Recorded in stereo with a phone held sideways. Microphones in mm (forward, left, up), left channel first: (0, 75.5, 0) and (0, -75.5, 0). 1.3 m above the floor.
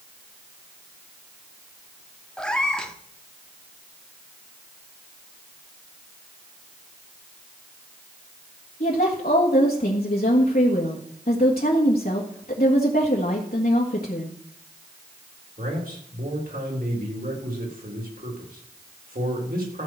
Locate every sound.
2.4 s a cat meowing: 5° left (ahead or behind), 1.0 m
8.8 s a woman speaking: 85° left, 1.8 m
15.6 s a man speaking: 75° right (ahead or behind), 4 m